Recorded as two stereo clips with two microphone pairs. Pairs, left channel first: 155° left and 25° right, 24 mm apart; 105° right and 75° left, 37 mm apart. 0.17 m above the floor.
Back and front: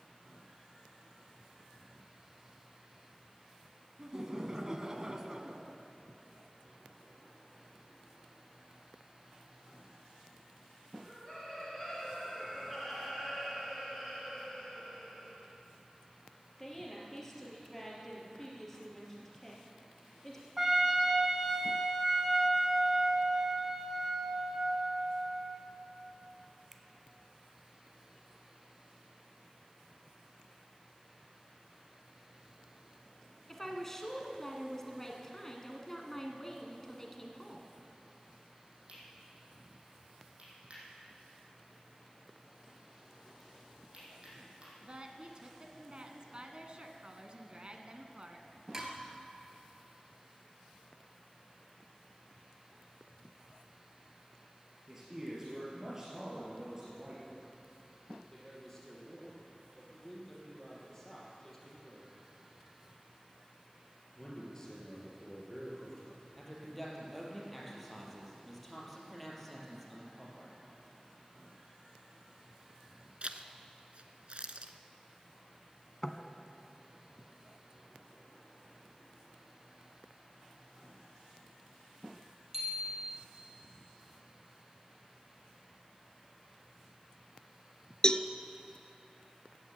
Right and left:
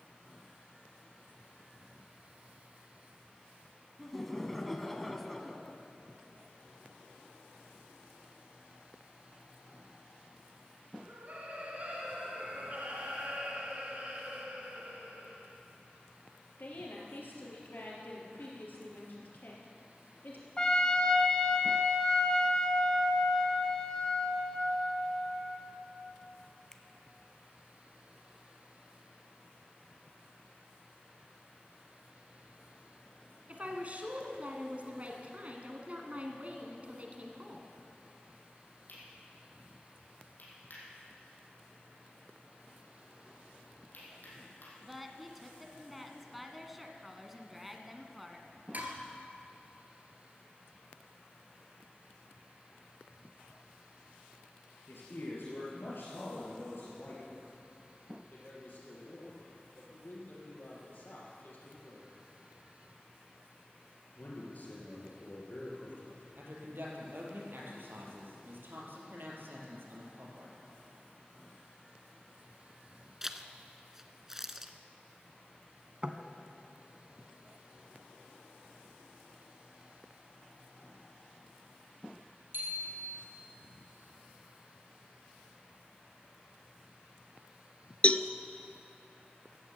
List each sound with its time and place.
4.0 s laughter: 30° right, 1.0 m
10.9 s laughter: 60° left, 2.5 m
16.6 s a woman speaking: 125° right, 3.5 m
20.6 s a trumpet: 85° right, 1.2 m
26.7 s a finger snap: 95° right, 0.8 m
33.5 s a woman speaking: 90° left, 1.6 m
38.9 s cutlery clinking: 70° right, 4 m
44.8 s a woman speaking: 10° right, 1.2 m
48.7 s dishes clattering: 40° left, 1.9 m
54.9 s a man speaking: 95° right, 3 m
58.3 s a man speaking: 120° right, 5.5 m
64.2 s a man speaking: 140° right, 3.5 m
66.4 s a woman speaking: 65° left, 3.5 m
73.2 s a zipper: straight ahead, 0.7 m
76.0 s knocking: 100° left, 0.8 m
82.5 s a bicycle bell: 50° left, 3.5 m
88.0 s a cowbell: 150° right, 0.5 m